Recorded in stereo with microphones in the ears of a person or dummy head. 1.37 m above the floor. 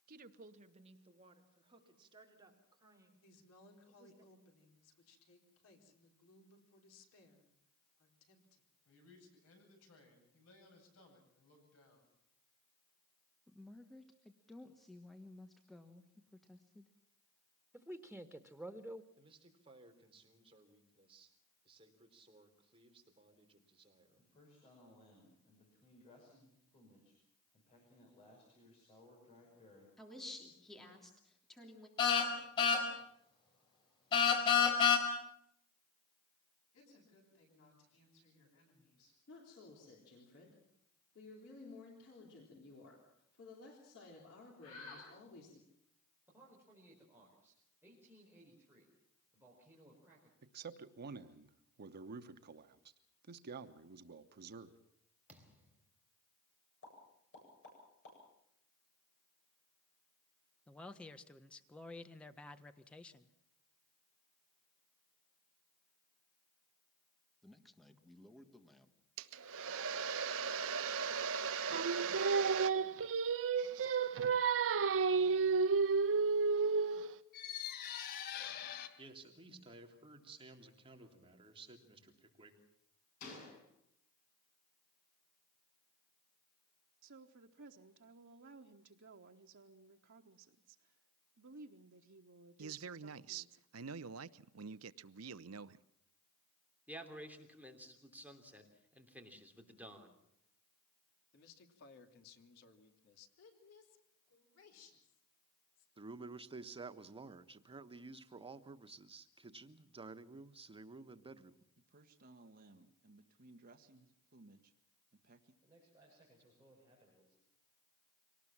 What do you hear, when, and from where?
0.1 s a woman speaking: 50° right (ahead or behind), 1.4 m; by 4.2 s 15° right (ahead or behind), 6 m
3.2 s a woman speaking: 80° left, 4.5 m
8.8 s a man speaking: 75° left (ahead or behind), 8.5 m
13.5 s a woman speaking: 5° left (ahead or behind), 1.3 m
17.7 s a man speaking: 5° right (ahead or behind), 1.1 m
19.2 s a man speaking: 25° right (ahead or behind), 4 m
24.2 s a man speaking: 35° left (ahead or behind), 6 m
30.0 s a woman speaking: 5° left (ahead or behind), 3 m
32.0 s a car horn: 30° left (ahead or behind), 4.5 m
36.7 s a woman speaking: 75° left (ahead or behind), 10 m
39.3 s a woman speaking: 70° left (ahead or behind), 3.5 m
44.6 s a shout: 85° left, 9 m
46.3 s a man speaking: 10° right (ahead or behind), 5 m
50.4 s a man speaking: 60° right (ahead or behind), 0.9 m
55.3 s a thud: 5° right (ahead or behind), 4 m
56.8 s a pop: 70° left (ahead or behind), 8 m
60.7 s a man speaking: 10° left (ahead or behind), 1.4 m
67.4 s a man speaking: 5° left (ahead or behind), 1.7 m
69.2 s a hair dryer: 70° right (ahead or behind), 1.2 m
71.7 s singing: 70° right (ahead or behind), 0.9 m
77.3 s a squeak: 55° left (ahead or behind), 2.5 m
79.0 s a man speaking: 25° right (ahead or behind), 3.5 m
83.2 s a door slam: 50° left (ahead or behind), 8.5 m
87.0 s a woman speaking: 70° right (ahead or behind), 1.1 m
92.6 s a man speaking: 70° right (ahead or behind), 0.8 m
96.9 s a man speaking: 5° right (ahead or behind), 3 m
101.3 s a man speaking: 60° left (ahead or behind), 2.5 m
103.4 s a woman speaking: 85° left, 4.5 m
106.0 s a man speaking: 30° right (ahead or behind), 0.9 m
111.8 s a man speaking: 50° right (ahead or behind), 1.5 m
115.6 s a man speaking: 15° right (ahead or behind), 7 m